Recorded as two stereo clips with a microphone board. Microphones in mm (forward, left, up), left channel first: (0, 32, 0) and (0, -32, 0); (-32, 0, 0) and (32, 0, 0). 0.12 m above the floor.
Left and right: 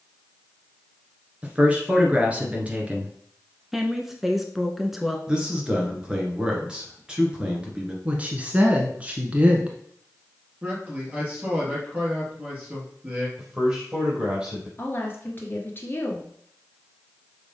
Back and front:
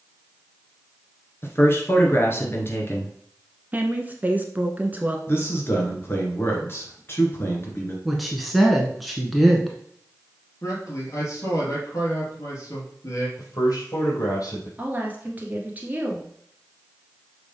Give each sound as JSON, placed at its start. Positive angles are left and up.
{"t": 1.4, "sound": "a man speaking", "azimuth_deg": -150, "distance_m": 1.7}
{"t": 3.7, "sound": "a woman speaking", "azimuth_deg": -5, "distance_m": 1.1}
{"t": 5.3, "sound": "a man speaking", "azimuth_deg": -155, "distance_m": 2.0}
{"t": 8.1, "sound": "a woman speaking", "azimuth_deg": -85, "distance_m": 1.1}
{"t": 10.6, "sound": "a man speaking", "azimuth_deg": -150, "distance_m": 3.0}
{"t": 13.4, "sound": "a man speaking", "azimuth_deg": -160, "distance_m": 3.5}
{"t": 14.8, "sound": "a woman speaking", "azimuth_deg": 55, "distance_m": 1.7}